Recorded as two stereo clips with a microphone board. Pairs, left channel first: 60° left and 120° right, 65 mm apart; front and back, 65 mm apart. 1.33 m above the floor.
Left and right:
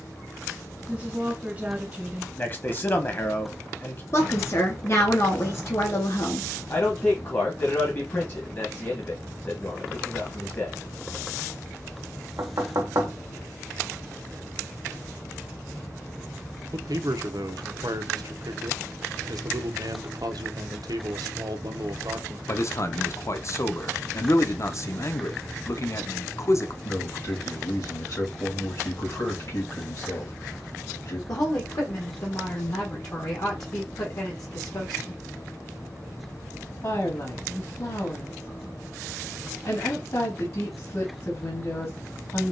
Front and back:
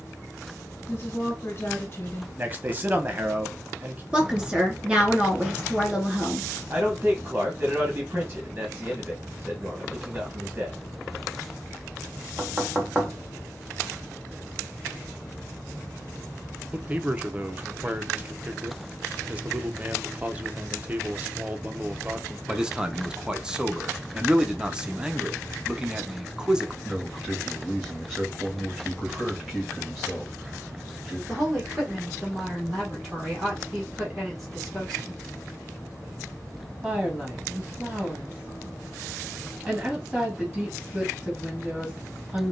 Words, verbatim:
Missus Walford's attitude. Next, they sit on the harrow and... Welcome, sir, now and always, to our little home. I don't think, Clark, that it ought to be printed, and that's the end of it, said Norman, looking up from his desk. What papers are those? Inquired Mister Pickett, as the little man deposited on the table a small bundle of documents. By this time he was quite sober, and really did not seem angry, looking at me quizzically. No particular reason, except one which he preferred to keep to himself. The whole equipment of the modern laboratory ought to be put at its disposal. Firelight and flowers. And outside the deep slits of windows,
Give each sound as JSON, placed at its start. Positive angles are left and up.
{"t": 0.9, "sound": "a woman speaking", "azimuth_deg": -55, "distance_m": 1.8}
{"t": 2.4, "sound": "a man speaking", "azimuth_deg": 115, "distance_m": 1.1}
{"t": 4.1, "sound": "a woman speaking", "azimuth_deg": 100, "distance_m": 2.5}
{"t": 6.7, "sound": "a man speaking", "azimuth_deg": 105, "distance_m": 1.5}
{"t": 12.4, "sound": "knocking", "azimuth_deg": -95, "distance_m": 1.3}
{"t": 16.7, "sound": "a man speaking", "azimuth_deg": -110, "distance_m": 0.7}
{"t": 22.5, "sound": "a man speaking", "azimuth_deg": 105, "distance_m": 0.7}
{"t": 26.8, "sound": "a man speaking", "azimuth_deg": 90, "distance_m": 2.5}
{"t": 31.3, "sound": "a woman speaking", "azimuth_deg": 90, "distance_m": 1.3}
{"t": 36.8, "sound": "a woman speaking", "azimuth_deg": 95, "distance_m": 2.5}